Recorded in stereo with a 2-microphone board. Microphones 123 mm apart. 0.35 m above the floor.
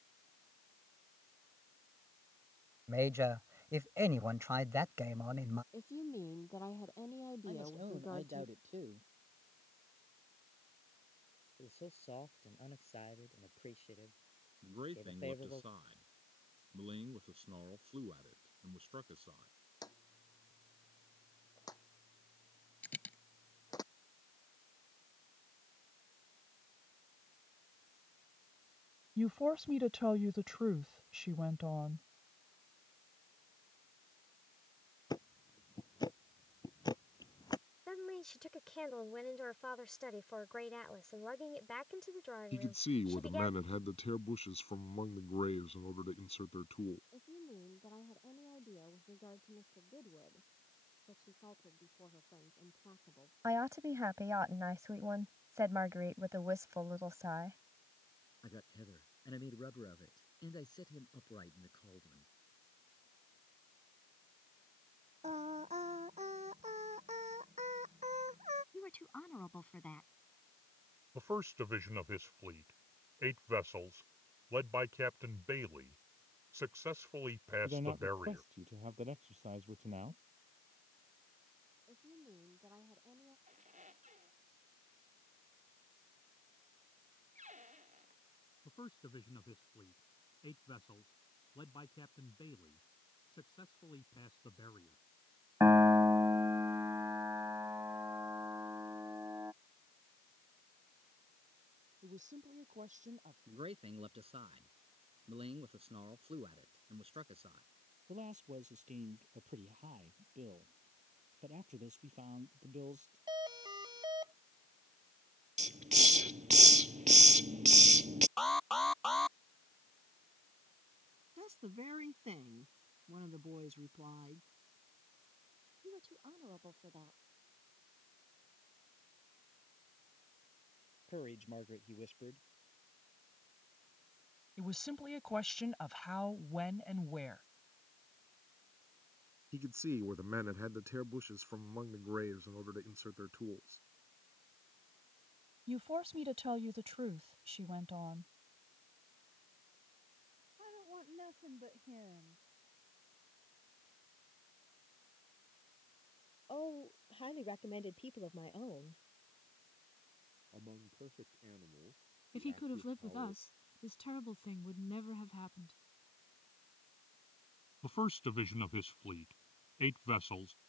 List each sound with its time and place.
2.9 s a man speaking: 20° right (ahead or behind)
5.7 s a woman speaking: 25° left (ahead or behind)
7.5 s a man speaking: 70° right (ahead or behind)
11.6 s a man speaking: 60° left (ahead or behind)
14.6 s a man speaking: 55° right (ahead or behind)
19.8 s a drawer: 30° left (ahead or behind)
22.8 s a dropped coin: 15° left (ahead or behind)
29.2 s a woman speaking: 5° right (ahead or behind)
35.1 s ticking: 35° left (ahead or behind)
37.9 s a woman speaking: 5° left (ahead or behind)
42.5 s a man speaking: 60° left (ahead or behind)
47.1 s a woman speaking: 30° left (ahead or behind)
53.4 s a woman speaking: 25° right (ahead or behind)
58.4 s a man speaking: 35° left (ahead or behind)
65.2 s singing: 65° right (ahead or behind)
68.7 s a woman speaking: 10° left (ahead or behind)
71.2 s a man speaking: 25° right (ahead or behind)
77.6 s a man speaking: 70° right (ahead or behind)
81.9 s a woman speaking: 20° right (ahead or behind)
83.5 s a squeak: 90° right
88.7 s a man speaking: 40° left (ahead or behind)
95.6 s a piano: 20° right (ahead or behind)
102.0 s a woman speaking: 85° right
103.5 s a man speaking: 55° right (ahead or behind)
108.1 s a man speaking: 80° right
113.3 s a doorbell: 35° right (ahead or behind)
115.6 s a hiss: 80° right
118.4 s an alarm: 5° left (ahead or behind)
121.4 s a woman speaking: 60° right (ahead or behind)
125.8 s a woman speaking: 50° right (ahead or behind)
131.1 s a man speaking: 70° left (ahead or behind)
134.6 s a woman speaking: 5° left (ahead or behind)
139.5 s a man speaking: 20° right (ahead or behind)
145.7 s a woman speaking: 55° right (ahead or behind)
150.6 s a woman speaking: 80° right
156.5 s a woman speaking: 45° left (ahead or behind)
160.5 s a man speaking: 75° right (ahead or behind)
162.3 s a woman speaking: 50° left (ahead or behind)
167.8 s a man speaking: 55° left (ahead or behind)